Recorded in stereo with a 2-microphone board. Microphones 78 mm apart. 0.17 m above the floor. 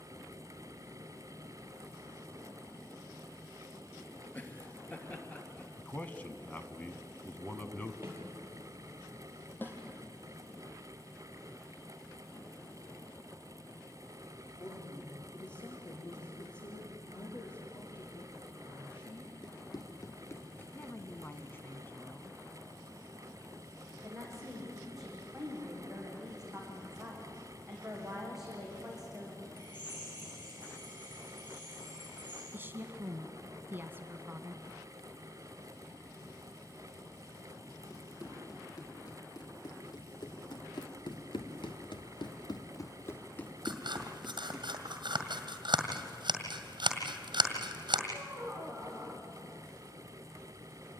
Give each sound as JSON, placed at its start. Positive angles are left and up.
{"t": 4.3, "sound": "laughter", "side_deg": 20, "distance_m": 2.5}
{"t": 5.8, "sound": "a man speaking", "side_deg": 20, "distance_m": 1.3}
{"t": 8.0, "sound": "a snare drum", "side_deg": -30, "distance_m": 4.5}
{"t": 9.6, "sound": "a snare drum", "side_deg": 25, "distance_m": 3.5}
{"t": 14.4, "sound": "a woman speaking", "side_deg": 70, "distance_m": 4.5}
{"t": 19.4, "sound": "running footsteps", "side_deg": 65, "distance_m": 2.0}
{"t": 20.7, "sound": "a woman speaking", "side_deg": 30, "distance_m": 1.2}
{"t": 23.9, "sound": "a woman speaking", "side_deg": -5, "distance_m": 9.0}
{"t": 29.6, "sound": "a drill", "side_deg": 70, "distance_m": 8.0}
{"t": 32.5, "sound": "a woman speaking", "side_deg": -30, "distance_m": 1.6}
{"t": 37.9, "sound": "running footsteps", "side_deg": 50, "distance_m": 5.5}
{"t": 43.6, "sound": "scissors", "side_deg": -75, "distance_m": 2.0}
{"t": 48.1, "sound": "a squeak", "side_deg": -5, "distance_m": 6.0}